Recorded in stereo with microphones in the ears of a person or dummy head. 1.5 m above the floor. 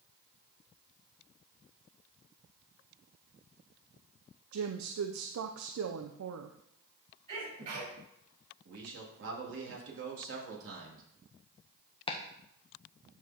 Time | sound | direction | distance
4.5 | a woman speaking | 85° right | 0.6 m
7.3 | a sneeze | 30° right (ahead or behind) | 5 m
8.7 | a man speaking | 65° right (ahead or behind) | 3 m
12.1 | chopping | 20° left (ahead or behind) | 0.9 m